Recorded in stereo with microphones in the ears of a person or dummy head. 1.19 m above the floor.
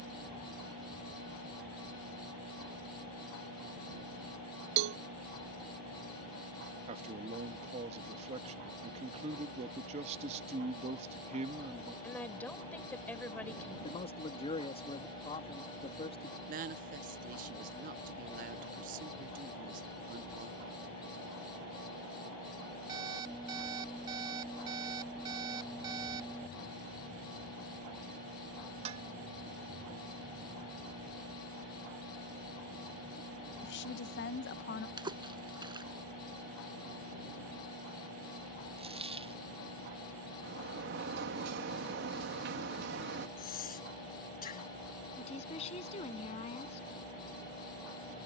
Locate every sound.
4.8 s a cowbell: 65° right (ahead or behind)
6.9 s a man speaking: 40° right (ahead or behind)
12.0 s a woman speaking: 10° left (ahead or behind)
13.8 s a man speaking: 35° left (ahead or behind)
16.5 s a woman speaking: 40° right (ahead or behind)
22.9 s an alarm clock: 25° right (ahead or behind)
28.9 s dishes clattering: 40° right (ahead or behind)
33.6 s a woman speaking: 60° left (ahead or behind)
35.0 s a splash: 20° right (ahead or behind)
38.8 s a dropped coin: 25° right (ahead or behind)
40.4 s a sliding door: 65° right (ahead or behind)
43.4 s breathing: 50° left (ahead or behind)
45.2 s a woman speaking: 35° left (ahead or behind)